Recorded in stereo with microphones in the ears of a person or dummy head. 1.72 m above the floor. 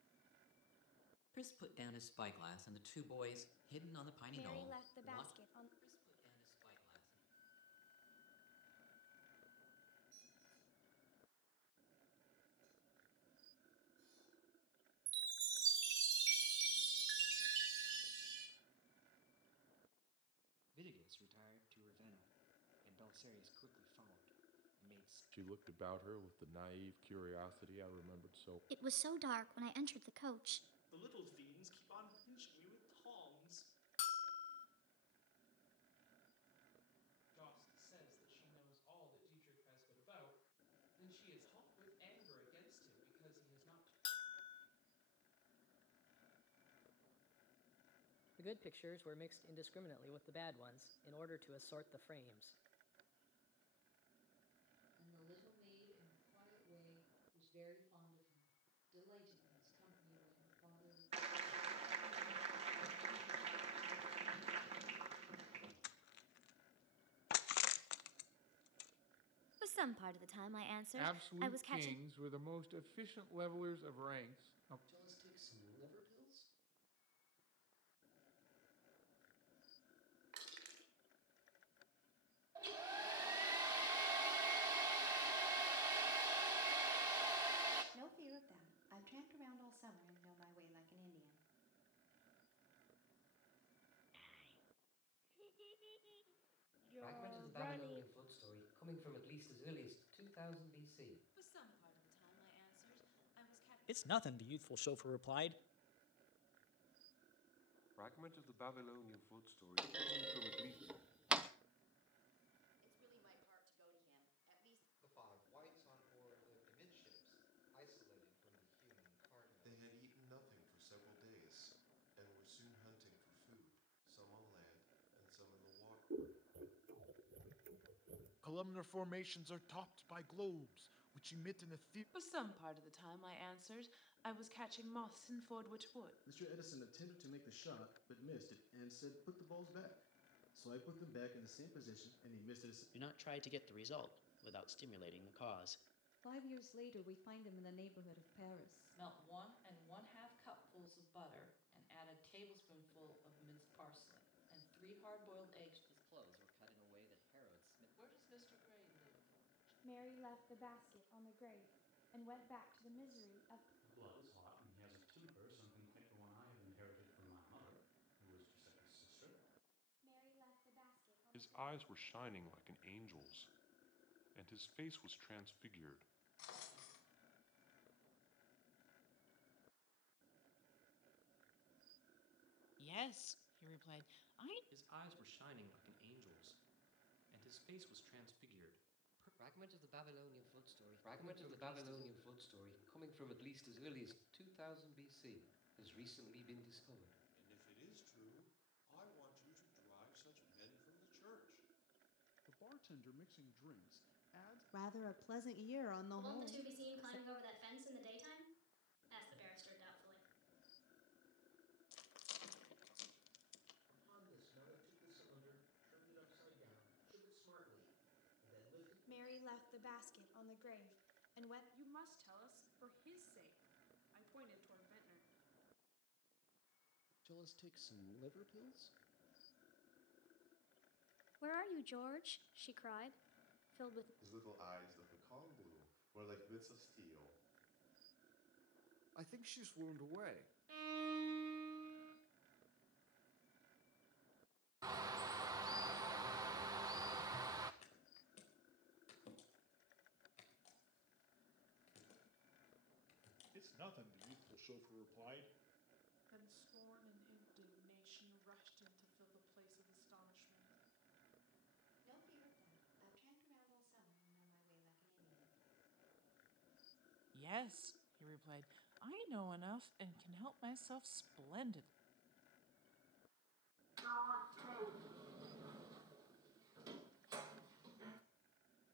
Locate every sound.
1.3 s a man speaking: 40° left (ahead or behind), 1.8 m; by 5.3 s 75° left (ahead or behind), 2.5 m
4.3 s a woman speaking: 45° left (ahead or behind), 1.2 m
5.8 s a man speaking: 75° left (ahead or behind), 6 m
7.3 s a flute: 20° right (ahead or behind), 4.5 m
10.1 s a squeak: 80° right, 9 m
15.1 s a chime: 75° right (ahead or behind), 3.5 m
20.7 s a man speaking: 30° right (ahead or behind), 1.7 m
25.3 s a man speaking: 35° right (ahead or behind), 0.7 m
28.7 s a woman speaking: 60° right (ahead or behind), 0.7 m
30.9 s a man speaking: 80° left, 6 m
34.0 s a bell: 40° left (ahead or behind), 0.9 m
37.3 s a woman speaking: 20° left (ahead or behind), 7 m
44.0 s a bell: 30° left (ahead or behind), 0.6 m
48.4 s a man speaking: 10° left (ahead or behind), 0.5 m
55.0 s a woman speaking: 45° right (ahead or behind), 6 m
61.1 s a clap: 35° right (ahead or behind), 1.7 m
65.8 s crushing: 65° left (ahead or behind), 0.8 m
69.6 s a woman speaking: 40° right (ahead or behind), 0.6 m
71.0 s a man speaking: 30° right (ahead or behind), 0.8 m
74.9 s a man speaking: 65° right (ahead or behind), 6.5 m
80.3 s crushing: 65° right (ahead or behind), 6 m
82.5 s a hair dryer: 20° right (ahead or behind), 2 m
87.9 s a woman speaking: 15° right (ahead or behind), 4 m
94.1 s a child speaking: centre (ahead or behind), 0.9 m
97.0 s a man speaking: 10° left (ahead or behind), 6.5 m
101.4 s a woman speaking: 75° left (ahead or behind), 4.5 m
103.9 s a man speaking: 60° left (ahead or behind), 0.6 m
108.0 s a man speaking: 10° left (ahead or behind), 1.6 m
109.8 s a clunk: 10° right (ahead or behind), 0.9 m
112.8 s a woman speaking: 85° right, 4.5 m
115.0 s a man speaking: 10° left (ahead or behind), 8 m
119.6 s a man speaking: 80° right, 5.5 m
126.1 s scissors: 70° right (ahead or behind), 1.5 m
128.4 s a man speaking: centre (ahead or behind), 0.6 m
132.1 s a woman speaking: 5° right (ahead or behind), 1.6 m
136.3 s a man speaking: 70° left (ahead or behind), 2 m
142.9 s a man speaking: 40° left (ahead or behind), 1.4 m
146.2 s a woman speaking: 55° left (ahead or behind), 1.4 m
148.9 s a woman speaking: 10° left (ahead or behind), 6 m
155.9 s a man speaking: 45° right (ahead or behind), 3 m
158.0 s a woman speaking: centre (ahead or behind), 5.5 m
159.8 s a woman speaking: 10° left (ahead or behind), 2.5 m
163.8 s a man speaking: 60° right (ahead or behind), 5 m
170.0 s a woman speaking: 25° right (ahead or behind), 4 m
171.3 s a man speaking: 5° left (ahead or behind), 1.3 m
176.4 s a drawer: 65° left (ahead or behind), 4 m
182.8 s a woman speaking: 40° left (ahead or behind), 0.9 m
184.7 s a man speaking: 75° right (ahead or behind), 2.5 m
189.4 s a man speaking: 55° right (ahead or behind), 2.0 m
191.0 s a man speaking: centre (ahead or behind), 3.5 m
197.3 s a man speaking: 70° left (ahead or behind), 4 m
202.5 s a man speaking: 55° left (ahead or behind), 1.1 m
204.7 s a woman speaking: 70° left (ahead or behind), 0.9 m
206.2 s a woman speaking: 80° right, 6.5 m
211.9 s a rattle: 75° left (ahead or behind), 1.4 m
213.9 s a man speaking: 70° right (ahead or behind), 7 m
219.1 s a woman speaking: 80° left, 3.5 m
221.7 s a woman speaking: 60° right (ahead or behind), 3.5 m
227.2 s a man speaking: 50° left (ahead or behind), 1.0 m
231.4 s a woman speaking: 45° left (ahead or behind), 0.9 m
234.2 s a man speaking: 20° right (ahead or behind), 4.5 m
239.2 s a man speaking: 50° right (ahead or behind), 1.1 m
240.7 s a violin: 50° right (ahead or behind), 3 m
244.8 s a bird: 20° right (ahead or behind), 1.1 m
247.8 s a thud: 40° left (ahead or behind), 4.5 m
253.5 s a man speaking: 20° right (ahead or behind), 3 m
256.3 s a woman speaking: 85° right, 3.5 m
262.0 s a woman speaking: 60° right (ahead or behind), 6.5 m
267.3 s a woman speaking: 30° right (ahead or behind), 0.6 m
274.0 s a sliding door: 25° right (ahead or behind), 1.2 m